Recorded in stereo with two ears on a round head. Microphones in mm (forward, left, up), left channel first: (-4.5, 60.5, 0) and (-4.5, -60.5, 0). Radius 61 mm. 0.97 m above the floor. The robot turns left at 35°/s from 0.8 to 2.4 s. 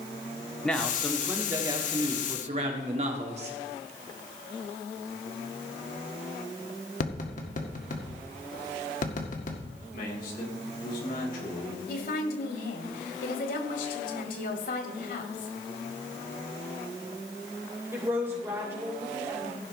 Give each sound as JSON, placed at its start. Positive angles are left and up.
{"t": 0.6, "sound": "a man speaking", "azimuth_deg": 5, "distance_m": 2.0}
{"t": 7.0, "sound": "tapping", "side_deg": 60, "distance_m": 1.9}
{"t": 9.9, "sound": "a man speaking", "side_deg": 65, "distance_m": 4.0}
{"t": 11.9, "sound": "a woman speaking", "side_deg": 70, "distance_m": 2.5}
{"t": 17.9, "sound": "a woman speaking", "side_deg": -20, "distance_m": 4.0}